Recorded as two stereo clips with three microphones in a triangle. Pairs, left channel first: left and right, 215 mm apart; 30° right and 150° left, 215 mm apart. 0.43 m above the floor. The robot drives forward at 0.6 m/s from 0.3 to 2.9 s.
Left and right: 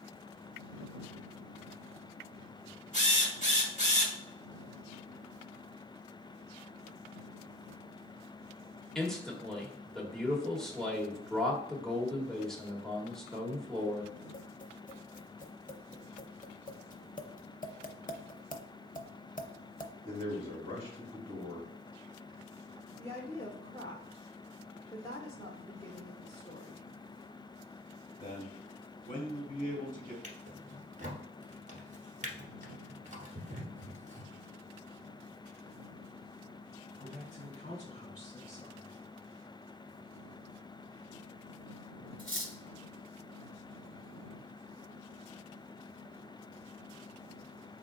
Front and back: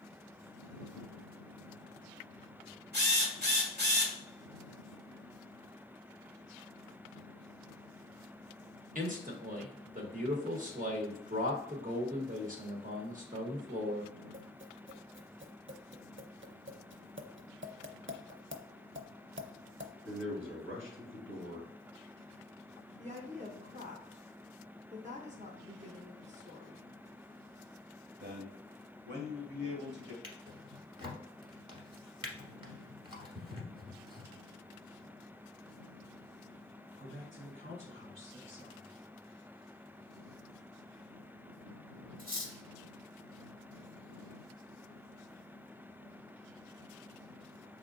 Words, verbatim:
Instantly, the beautiful slave dropped the golden basin upon the stone floor. And there was a rush to the door. The idea of craft, but that is not the beginning of the story. Then, when will we be able to get... Go back to the council house, say something.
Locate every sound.
2.9 s a drill: 135° left, 1.6 m
8.9 s a man speaking: 175° left, 1.2 m
14.3 s tapping: 135° left, 0.5 m
20.1 s a man speaking: 150° left, 2 m
23.0 s a woman speaking: 145° left, 0.9 m
28.2 s a man speaking: 130° left, 1.6 m
30.2 s a drawer: 140° right, 1.1 m
37.0 s a man speaking: 140° left, 1.9 m
42.2 s cutlery clinking: 105° left, 1.2 m